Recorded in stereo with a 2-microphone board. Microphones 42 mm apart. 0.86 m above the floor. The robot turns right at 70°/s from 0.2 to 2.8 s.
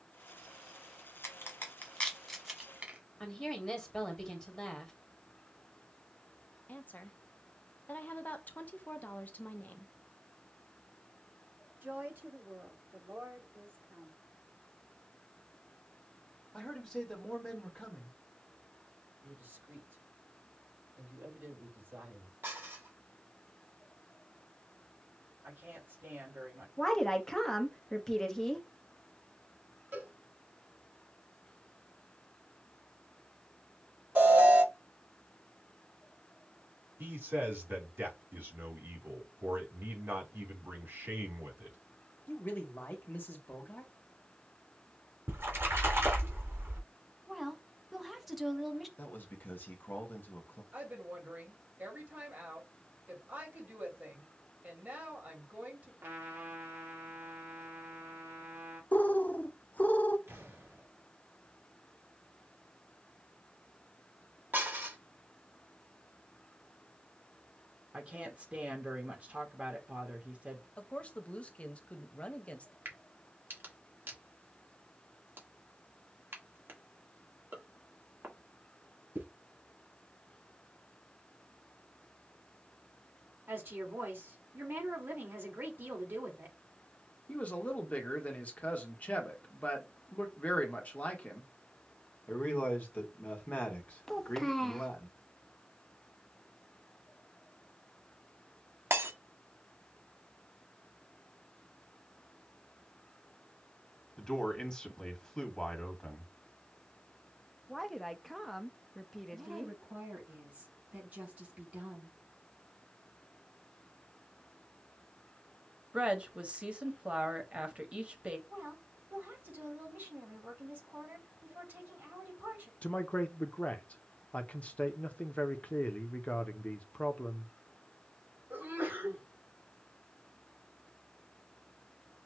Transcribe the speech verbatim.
On hearing this, Bella began to laugh. Answer: that I have about twenty-four dollars to my name. Joy to the world, the Lord is come. I heard him say that more men were coming. You're discreet, and you evidently desire it. I can't stand very much. Why did I come? Repeated he. He says that death is no evil, for it need not even bring shame with it. You really like Missus Bogart? Well, we'll have to do a little mission. That was because he crawled into a closet. I've been wondering, every time out, if I could do a thing, and now I'm going to... I can't stand very much talk about it, Father, he said. Of course the Blueskins couldn't run against them. As to your voice, your manner of living has a great deal to do with it. He was a little bigger than his cousin Chebec, but looked very much like him. I realized that mathematics, okay. Greek and Latin. The door instantly flew wide open. Why did I come? Repeated he. What I require is that justice be done. Bread with seasoned flour after each bake. Well, we'll have to do a little missionary work in this quarter before taking our departure. To my great regret, I can state nothing very clearly regarding these problems.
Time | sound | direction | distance
1.2 | a crack | 80° left | 1.4 m
3.2 | a woman speaking | 20° left (ahead or behind) | 1.6 m
6.7 | a woman speaking | 40° left (ahead or behind) | 0.7 m
11.8 | a woman speaking | 55° right (ahead or behind) | 2 m
16.5 | a man speaking | 10° left (ahead or behind) | 1.4 m
19.2 | a man speaking | 55° right (ahead or behind) | 3.5 m
22.4 | dishes clattering | 60° right (ahead or behind) | 2.5 m
25.4 | a woman speaking | 50° right (ahead or behind) | 2 m
26.8 | a woman speaking | 10° left (ahead or behind) | 0.9 m
29.9 | a cowbell | 50° right (ahead or behind) | 2.5 m
34.1 | an alarm | 50° right (ahead or behind) | 2.5 m
37.0 | a man speaking | 65° right (ahead or behind) | 3 m
42.3 | a man speaking | 45° left (ahead or behind) | 1.6 m
45.3 | a splash | 65° right (ahead or behind) | 1.8 m
47.3 | a woman speaking | 5° right (ahead or behind) | 1.0 m
49.0 | a man speaking | 45° left (ahead or behind) | 1.2 m
50.7 | a woman speaking | 45° right (ahead or behind) | 2 m
56.0 | a trumpet | 60° right (ahead or behind) | 1.4 m
58.9 | a bird | 45° left (ahead or behind) | 0.6 m
60.3 | an explosion | 70° right (ahead or behind) | 3.5 m
64.5 | dishes clattering | 50° right (ahead or behind) | 1.6 m
67.9 | a woman speaking | 30° right (ahead or behind) | 0.9 m
70.8 | a woman speaking | 30° left (ahead or behind) | 0.8 m
72.8 | a crack | 55° right (ahead or behind) | 1.5 m
79.2 | a zipper | 50° right (ahead or behind) | 3 m
83.5 | a woman speaking | 55° right (ahead or behind) | 2 m
87.3 | a man speaking | 35° left (ahead or behind) | 1.1 m
92.3 | a man speaking | 40° left (ahead or behind) | 1.3 m
94.1 | a child speaking | 5° left (ahead or behind) | 0.7 m
98.9 | breaking glass | 85° right | 1.1 m
104.2 | a man speaking | 15° left (ahead or behind) | 1.7 m
107.7 | a woman speaking | centre (ahead or behind) | 0.7 m
109.3 | a woman speaking | 40° right (ahead or behind) | 2.5 m
115.9 | a woman speaking | 30° right (ahead or behind) | 1.0 m
118.5 | a woman speaking | 45° right (ahead or behind) | 4 m
122.8 | a man speaking | 30° left (ahead or behind) | 0.6 m
128.5 | a sneeze | 60° right (ahead or behind) | 3.5 m